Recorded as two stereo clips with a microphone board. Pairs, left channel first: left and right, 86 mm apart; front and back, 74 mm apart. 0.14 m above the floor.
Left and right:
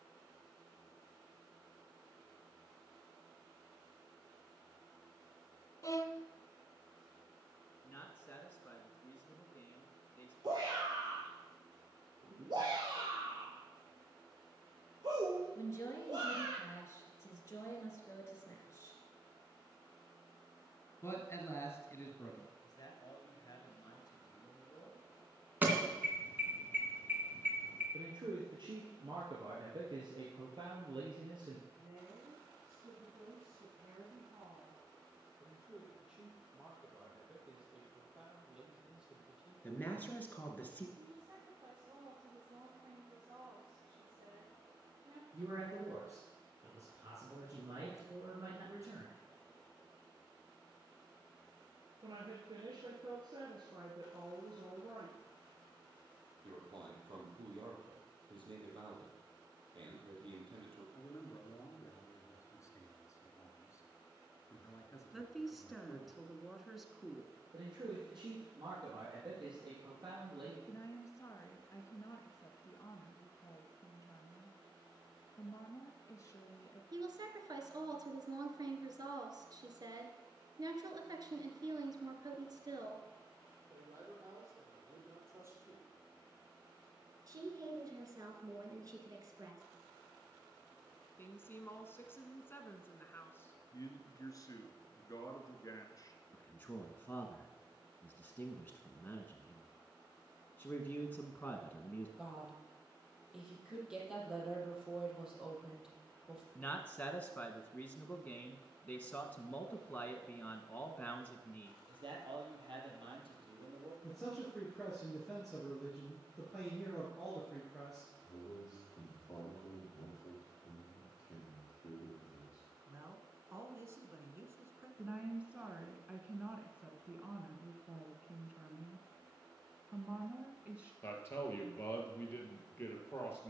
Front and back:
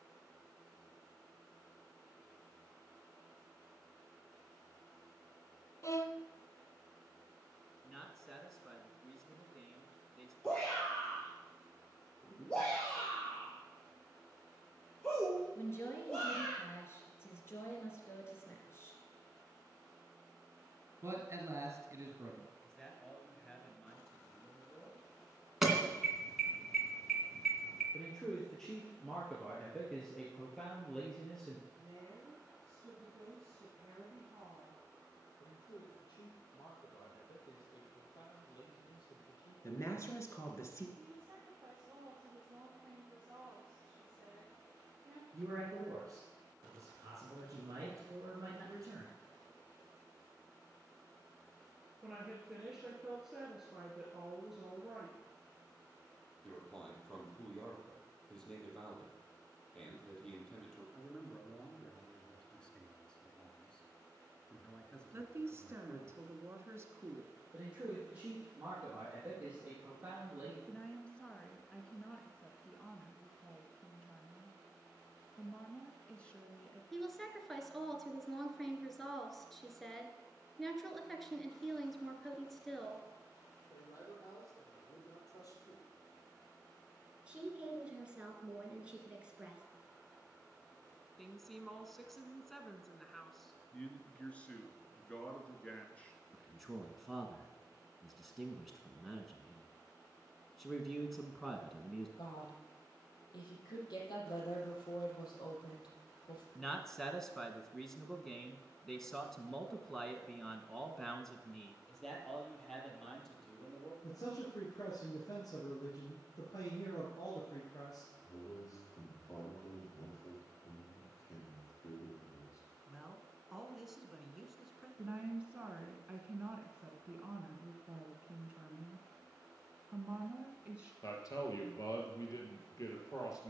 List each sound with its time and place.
5.8 s a violin: 40° left, 0.6 m
7.8 s a man speaking: 80° left, 1.3 m
10.4 s a shout: 75° right, 2.5 m
15.6 s a woman speaking: 40° left, 2.5 m
21.0 s a man speaking: 140° left, 1.6 m
22.6 s a man speaking: 75° left, 2.5 m
25.6 s an alarm: 100° right, 2.5 m
27.9 s a man speaking: 85° right, 2.5 m
31.7 s a woman speaking: 140° right, 5 m
35.4 s a man speaking: 10° right, 4.5 m
39.6 s a woman speaking: 25° left, 2.0 m
41.0 s a woman speaking: 115° right, 6 m
45.3 s a man speaking: 140° right, 5.5 m
52.0 s a woman speaking: 100° right, 2 m
56.4 s a man speaking: 80° right, 4 m
60.9 s a man speaking: 70° left, 1.9 m
65.1 s a woman speaking: straight behind, 1.3 m
67.5 s a man speaking: 115° right, 5.5 m
70.7 s a woman speaking: 65° left, 1.3 m
76.9 s a woman speaking: 90° right, 1.8 m
83.7 s a man speaking: 35° right, 4.5 m
87.3 s a woman speaking: 110° right, 2.5 m
91.2 s a woman speaking: 85° left, 1.2 m
93.7 s a man speaking: 65° left, 1.6 m
96.3 s a man speaking: 90° left, 1.1 m
102.2 s a woman speaking: 10° right, 4 m
106.5 s a man speaking: 75° left, 1.1 m
111.9 s a man speaking: 85° right, 3.5 m
114.0 s a man speaking: straight ahead, 2.5 m
118.2 s a man speaking: 40° left, 4.5 m
122.9 s a man speaking: 100° right, 1.4 m
125.0 s a woman speaking: 140° right, 1.1 m
131.0 s a man speaking: 30° left, 2.5 m